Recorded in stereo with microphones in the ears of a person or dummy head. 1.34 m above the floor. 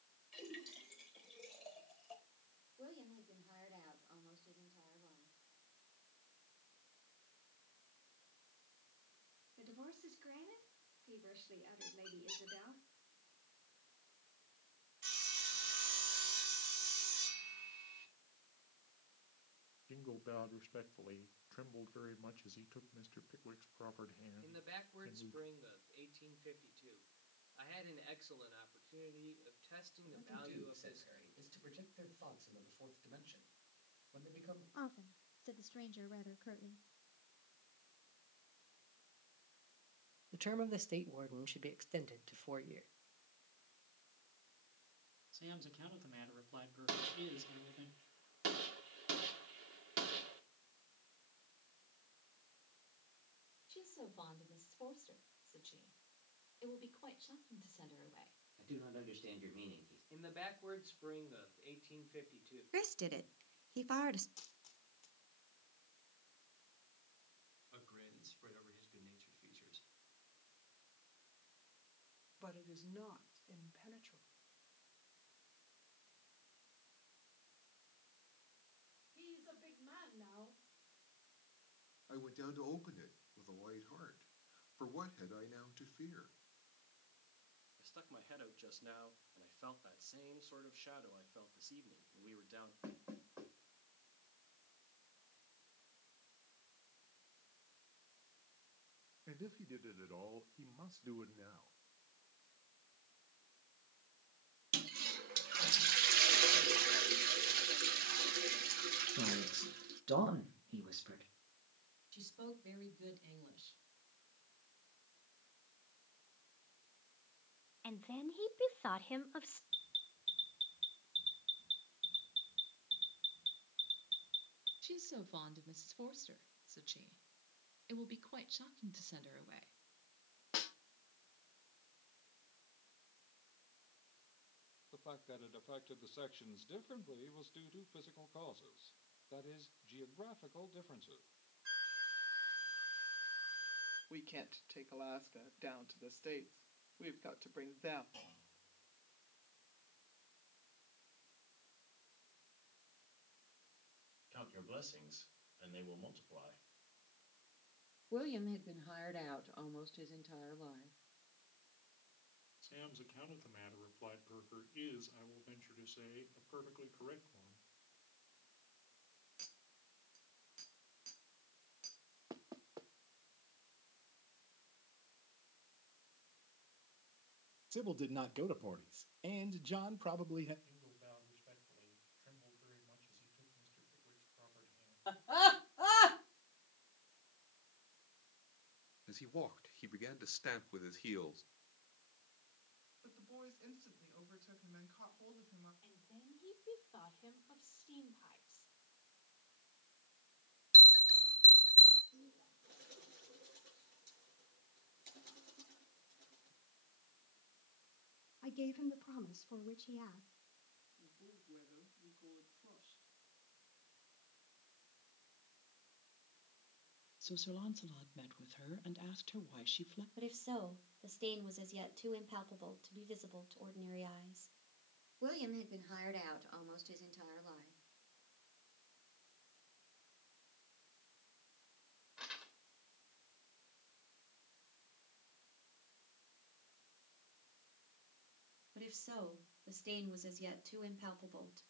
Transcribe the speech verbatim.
William had been hired out almost his entire life. The divorce is granted? Feverishly uttered Lady Isabel. Jingle bowed respectfully, trembled very much as he took Mister Pickwick's proffered hand. In the backward spring of eighteen fifty-two, I had an excellent opportunity of testing the value of this. Harry, is to project their thoughts into the fourth dimension. When they become... Often, said the stranger rather curtly. The term of the state warden should be extended to four years. Sam's account of the matter, replied Purvis, is everything. She's so fond of Missus Forster, said she. It will be quite shocking to send her away. I do not understand your meaning, Keith. In the backward spring of eighteen fifty-two. Chris did it. He fired a... A grin spread over his good-natured features. But it is not impenetrable. He's a big man now. I went down to open it with a light heart, for what had I now to fear? I stuck my head out just now, and I felt that same sort of shadow I felt this evening when we were down... And if he did it at all, he must do it now. Oh, it's Dawn, he whispered. She spoke very good English. And then he bethought him of... She's so fond of Missus Forster, said she. It will be quite shocking to send her away. The fact that it affected the sections differently was due to physical causes, that is, geographical differences. We can't take Alaska down to the States. We've got to bring them. Count your blessings, and they will multiply. William had been hired out almost his entire life. Sam's account of the matter, replied Parker, is, I will venture to say, a perfectly correct one. Sybil did not go to parties, and John probably had... Jingle bowed respectfully, trembled very much as he took Mister Pickwick's proffered hand. As he walked, he began to stamp with his heels. But the boys instantly overtook him and caught hold of him. And then he bethought him of steam pipes. I gave him the promise for which he asked. In cold weather, we call it frost. So Sir Launcelot met with her and asked her why she fled. But if so, the stain was as yet too impalpable to be visible to ordinary eyes. William had been hired out almost his entire life. But if so, the stain was as yet too impalpable to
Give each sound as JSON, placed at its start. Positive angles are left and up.
{"t": 0.3, "sound": "a splash", "side_deg": 0, "distance_m": 5.0}
{"t": 2.8, "sound": "a woman speaking", "side_deg": -25, "distance_m": 4.0}
{"t": 9.6, "sound": "a woman speaking", "side_deg": -60, "distance_m": 2.5}
{"t": 11.8, "sound": "a squeak", "side_deg": 5, "distance_m": 3.5}
{"t": 15.0, "sound": "sawing", "side_deg": -60, "distance_m": 3.0}
{"t": 19.9, "sound": "a man speaking", "side_deg": 80, "distance_m": 0.7}
{"t": 24.4, "sound": "a man speaking", "side_deg": -80, "distance_m": 2.5}
{"t": 30.0, "sound": "a man speaking", "side_deg": -60, "distance_m": 6.5}
{"t": 34.7, "sound": "a woman speaking", "side_deg": 65, "distance_m": 0.6}
{"t": 40.3, "sound": "a man speaking", "side_deg": -45, "distance_m": 0.7}
{"t": 45.3, "sound": "a man speaking", "side_deg": -85, "distance_m": 3.0}
{"t": 46.9, "sound": "a gunshot", "side_deg": -70, "distance_m": 2.0}
{"t": 53.7, "sound": "a woman speaking", "side_deg": 20, "distance_m": 4.0}
{"t": 58.6, "sound": "a man speaking", "side_deg": -80, "distance_m": 3.5}
{"t": 60.1, "sound": "a man speaking", "side_deg": -10, "distance_m": 3.0}
{"t": 62.7, "sound": "a woman speaking", "side_deg": -70, "distance_m": 0.8}
{"t": 64.4, "sound": "a dropped coin", "side_deg": 35, "distance_m": 1.6}
{"t": 67.7, "sound": "a man speaking", "side_deg": -75, "distance_m": 5.0}
{"t": 72.4, "sound": "a woman speaking", "side_deg": -5, "distance_m": 2.0}
{"t": 79.2, "sound": "a woman speaking", "side_deg": -20, "distance_m": 6.5}
{"t": 82.1, "sound": "a man speaking", "side_deg": 75, "distance_m": 1.5}
{"t": 87.8, "sound": "a man speaking", "side_deg": -80, "distance_m": 1.8}
{"t": 92.8, "sound": "knocking", "side_deg": -15, "distance_m": 5.0}
{"t": 99.3, "sound": "a man speaking", "side_deg": -25, "distance_m": 0.6}
{"t": 104.7, "sound": "a toilet flushing", "side_deg": -45, "distance_m": 0.8}
{"t": 109.2, "sound": "a man speaking", "side_deg": -60, "distance_m": 1.6}
{"t": 112.1, "sound": "a woman speaking", "side_deg": -70, "distance_m": 3.5}
{"t": 117.8, "sound": "a woman speaking", "side_deg": 5, "distance_m": 0.6}
{"t": 119.7, "sound": "an alarm", "side_deg": -30, "distance_m": 3.0}
{"t": 124.8, "sound": "a woman speaking", "side_deg": -55, "distance_m": 1.4}
{"t": 130.5, "sound": "a snare drum", "side_deg": 65, "distance_m": 1.1}
{"t": 134.9, "sound": "a man speaking", "side_deg": 35, "distance_m": 0.9}
{"t": 141.7, "sound": "a flute", "side_deg": -65, "distance_m": 2.5}
{"t": 144.1, "sound": "a woman speaking", "side_deg": -10, "distance_m": 1.3}
{"t": 148.1, "sound": "a clunk", "side_deg": 15, "distance_m": 6.0}
{"t": 154.3, "sound": "a man speaking", "side_deg": -45, "distance_m": 6.0}
{"t": 158.1, "sound": "a woman speaking", "side_deg": 10, "distance_m": 1.4}
{"t": 162.6, "sound": "a man speaking", "side_deg": 45, "distance_m": 2.0}
{"t": 169.4, "sound": "a clink", "side_deg": -40, "distance_m": 1.3}
{"t": 172.3, "sound": "knocking", "side_deg": -15, "distance_m": 0.6}
{"t": 177.7, "sound": "a man speaking", "side_deg": -30, "distance_m": 0.8}
{"t": 180.7, "sound": "a man speaking", "side_deg": -40, "distance_m": 8.5}
{"t": 185.1, "sound": "a scream", "side_deg": 15, "distance_m": 3.5}
{"t": 189.1, "sound": "a man speaking", "side_deg": 65, "distance_m": 0.9}
{"t": 193.0, "sound": "a woman speaking", "side_deg": -85, "distance_m": 6.0}
{"t": 195.8, "sound": "a woman speaking", "side_deg": 25, "distance_m": 3.5}
{"t": 200.7, "sound": "a bell", "side_deg": -15, "distance_m": 1.8}
{"t": 202.1, "sound": "a bird", "side_deg": -60, "distance_m": 6.0}
{"t": 208.4, "sound": "a woman speaking", "side_deg": 85, "distance_m": 1.2}
{"t": 211.0, "sound": "a woman speaking", "side_deg": -50, "distance_m": 7.5}
{"t": 217.2, "sound": "a woman speaking", "side_deg": 40, "distance_m": 1.3}
{"t": 220.2, "sound": "a woman speaking", "side_deg": -30, "distance_m": 1.9}
{"t": 225.2, "sound": "a woman speaking", "side_deg": -75, "distance_m": 2.0}
{"t": 232.2, "sound": "crumpling", "side_deg": -5, "distance_m": 3.0}
{"t": 238.8, "sound": "a woman speaking", "side_deg": -55, "distance_m": 3.0}